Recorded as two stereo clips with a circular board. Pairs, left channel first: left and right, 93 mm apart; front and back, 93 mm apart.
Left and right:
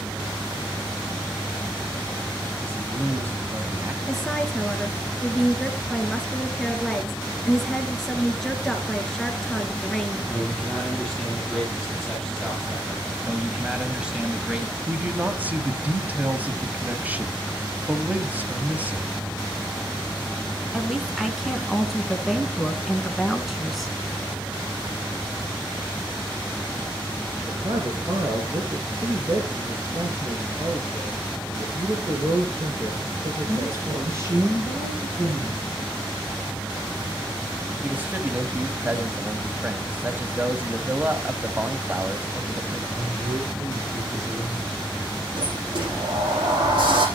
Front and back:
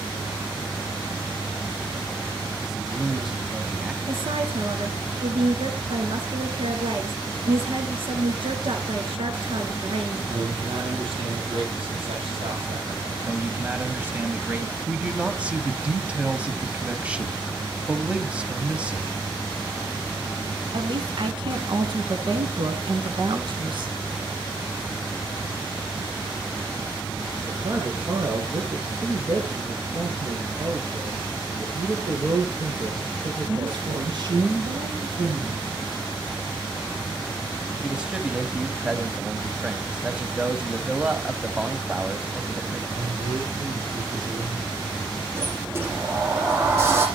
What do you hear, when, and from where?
2.6 s a man speaking: 100° right, 1.3 m
4.1 s a woman speaking: 175° left, 3 m
10.3 s a man speaking: 175° left, 8.5 m
13.2 s a man speaking: 150° right, 1.5 m
14.9 s a man speaking: 125° right, 1.6 m
20.7 s a woman speaking: straight behind, 2.5 m
27.5 s a man speaking: 135° right, 3 m
33.5 s a woman speaking: 150° right, 7 m
37.8 s a man speaking: 120° right, 1.2 m
42.9 s a man speaking: 145° right, 6.5 m
45.4 s a sliding door: 120° right, 9 m